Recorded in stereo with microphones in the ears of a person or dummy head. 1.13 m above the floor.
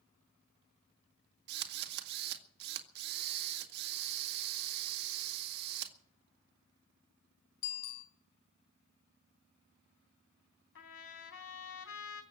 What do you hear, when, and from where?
1.5 s a drill: 60° right (ahead or behind), 1.8 m
7.6 s a bicycle bell: 55° left (ahead or behind), 5.5 m
10.8 s a trumpet: 75° left (ahead or behind), 2.5 m